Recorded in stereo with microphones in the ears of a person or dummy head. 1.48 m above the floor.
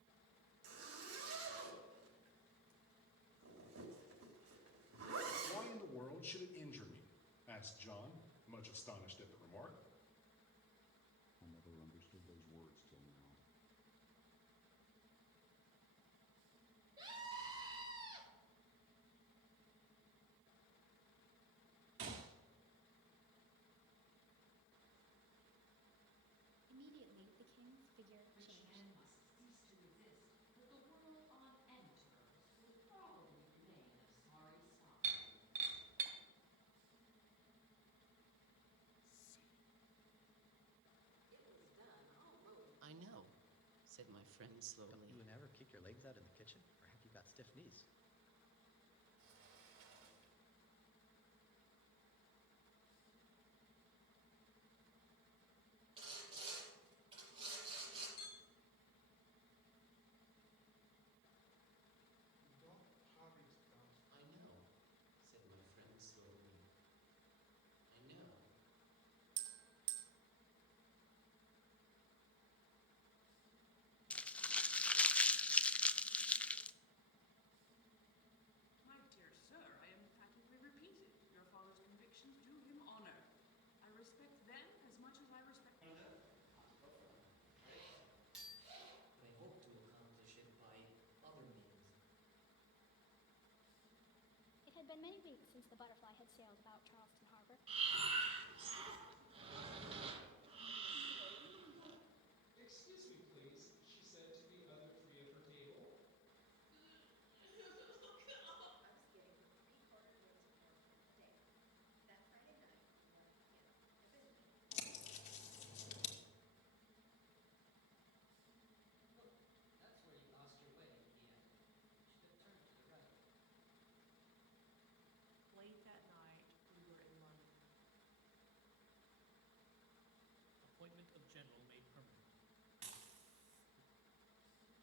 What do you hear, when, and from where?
0.6 s a zipper: 85° right, 4.5 m
5.5 s a man speaking: 10° left (ahead or behind), 2.5 m
11.4 s a man speaking: 10° left (ahead or behind), 0.7 m
17.0 s a scream: 25° right (ahead or behind), 6.5 m
22.0 s a gunshot: 35° right (ahead or behind), 1.3 m
26.7 s a woman speaking: 60° right (ahead or behind), 1.6 m
28.3 s a woman speaking: centre (ahead or behind), 9 m
35.0 s breaking glass: 45° right (ahead or behind), 3.5 m
39.0 s whispering: 65° left (ahead or behind), 0.5 m
41.3 s a woman speaking: 80° right, 5.5 m
42.8 s a woman speaking: 75° right (ahead or behind), 1.1 m
44.9 s a man speaking: 10° left (ahead or behind), 0.9 m
49.2 s a sliding door: 65° right (ahead or behind), 2.5 m
56.0 s sawing: 30° right (ahead or behind), 7 m
58.2 s a clink: 25° left (ahead or behind), 2.5 m
62.4 s a man speaking: 5° left (ahead or behind), 5 m
64.1 s a woman speaking: 55° right (ahead or behind), 4.5 m
69.4 s a bell: 60° right (ahead or behind), 2 m
74.1 s crumpling: 5° left (ahead or behind), 0.6 m
78.8 s a woman speaking: 45° left (ahead or behind), 2.5 m
85.8 s a bicycle bell: 5° right (ahead or behind), 7.5 m
87.5 s a zipper: 30° right (ahead or behind), 7 m
89.2 s a man speaking: 45° right (ahead or behind), 4.5 m
94.7 s a woman speaking: 25° left (ahead or behind), 0.9 m
97.7 s breathing: 30° right (ahead or behind), 2 m
102.5 s a woman speaking: 20° left (ahead or behind), 6.5 m
106.7 s crying: 25° right (ahead or behind), 7.5 m
108.8 s a woman speaking: 55° right (ahead or behind), 3.5 m
114.7 s a bird: 40° left (ahead or behind), 2.5 m
119.1 s a man speaking: 10° right (ahead or behind), 4.5 m
125.5 s a woman speaking: 70° right (ahead or behind), 2 m
130.6 s a man speaking: 60° right (ahead or behind), 1.1 m
132.8 s dishes clattering: 35° right (ahead or behind), 1.5 m